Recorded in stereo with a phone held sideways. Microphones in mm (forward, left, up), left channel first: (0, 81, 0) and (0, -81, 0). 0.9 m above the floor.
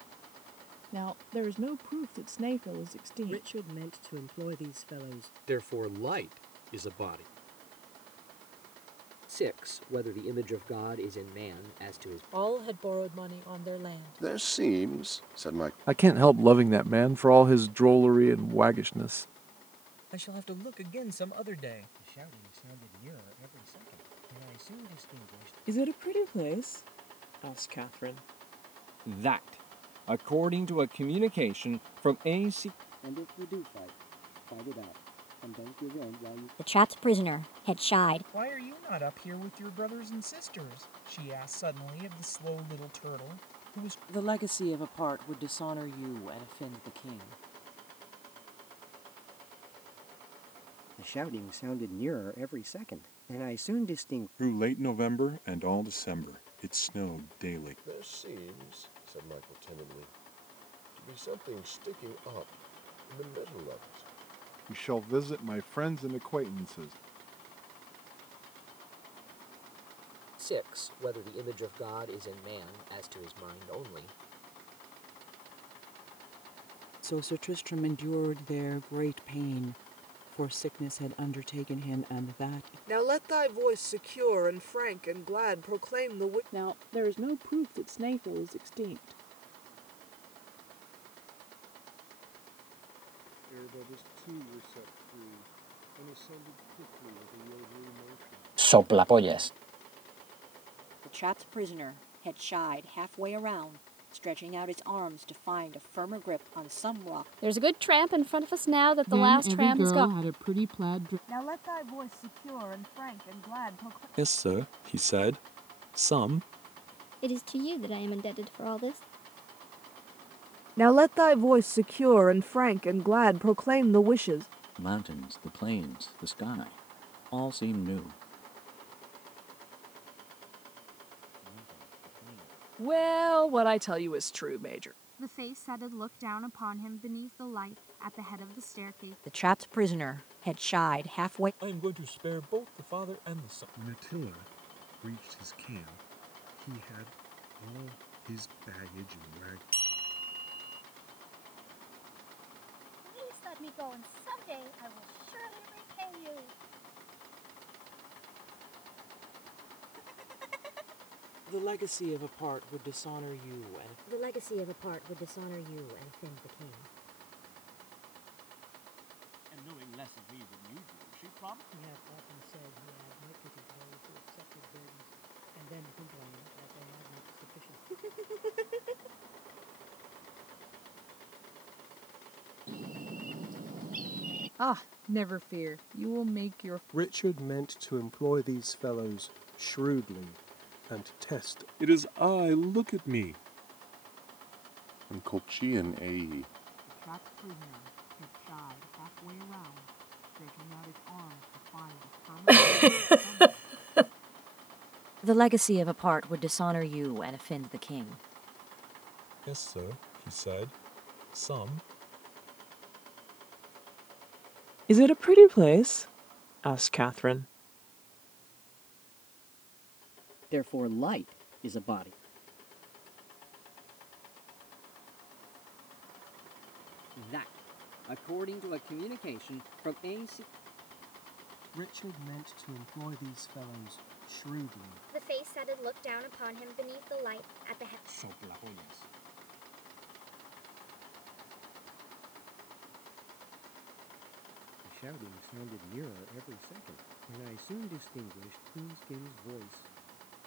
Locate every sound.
0.9 s a woman speaking: 45° right (ahead or behind)
3.3 s a man speaking: 50° right (ahead or behind)
5.5 s a man speaking: 75° right (ahead or behind)
9.3 s a man speaking: 75° right (ahead or behind)
12.3 s a woman speaking: 35° right (ahead or behind)
14.2 s a man speaking: centre (ahead or behind)
15.9 s a man speaking: 15° right (ahead or behind)
20.1 s a man speaking: 80° left
22.0 s a man speaking: 80° right
25.7 s a woman speaking: 60° left (ahead or behind)
29.1 s a man speaking: 45° right (ahead or behind)
33.0 s a man speaking: 70° left (ahead or behind)
36.6 s a woman speaking: 35° left (ahead or behind)
38.3 s a woman speaking: 70° left (ahead or behind)
44.1 s a woman speaking: 30° left (ahead or behind)
51.0 s a man speaking: 15° left (ahead or behind)
54.4 s a man speaking: 60° left (ahead or behind)
57.9 s a man speaking: 45° right (ahead or behind)
64.7 s a man speaking: 5° left (ahead or behind)
70.4 s a man speaking: 30° right (ahead or behind)
77.0 s a woman speaking: 60° left (ahead or behind)
82.9 s a woman speaking: 70° right (ahead or behind)
86.5 s a woman speaking: 80° right
93.5 s a man speaking: 80° right
98.6 s a man speaking: 30° right (ahead or behind)
101.0 s a woman speaking: 45° right (ahead or behind)
107.4 s a woman speaking: 30° right (ahead or behind)
109.1 s a woman speaking: 30° right (ahead or behind)
111.3 s a woman speaking: 15° left (ahead or behind)
114.2 s a man speaking: 40° right (ahead or behind)
117.2 s a woman speaking: 35° left (ahead or behind)
120.8 s a woman speaking: 15° right (ahead or behind)
124.8 s a man speaking: 30° left (ahead or behind)
131.4 s a man speaking: 45° right (ahead or behind)
132.8 s a woman speaking: centre (ahead or behind)
135.2 s a woman speaking: 20° right (ahead or behind)
139.3 s a woman speaking: 5° left (ahead or behind)
141.6 s a man speaking: 35° right (ahead or behind)
143.8 s a man speaking: 80° right
149.7 s a bell: 70° right (ahead or behind)
153.0 s a woman speaking: 10° right (ahead or behind)
160.0 s laughter: 5° right (ahead or behind)
161.5 s a woman speaking: 50° left (ahead or behind)
164.1 s a woman speaking: 80° left
169.5 s a man speaking: 10° right (ahead or behind)
171.7 s a man speaking: 55° right (ahead or behind)
177.9 s laughter: 50° right (ahead or behind)
182.7 s a bird: 55° right (ahead or behind)
184.6 s a woman speaking: 20° right (ahead or behind)
186.9 s a man speaking: 25° left (ahead or behind)
191.8 s a man speaking: 75° right (ahead or behind)
195.1 s a man speaking: 30° right (ahead or behind)
196.9 s a woman speaking: 10° left (ahead or behind)
202.5 s a giggle: 10° right (ahead or behind)
205.2 s a woman speaking: centre (ahead or behind)
209.5 s a man speaking: 45° right (ahead or behind)
214.9 s a woman speaking: 5° left (ahead or behind)
220.5 s a man speaking: 50° left (ahead or behind)
227.2 s a man speaking: 80° left
231.7 s a man speaking: 25° left (ahead or behind)
235.1 s a woman speaking: 60° right (ahead or behind)
238.1 s a man speaking: 80° right
244.8 s a man speaking: 10° right (ahead or behind)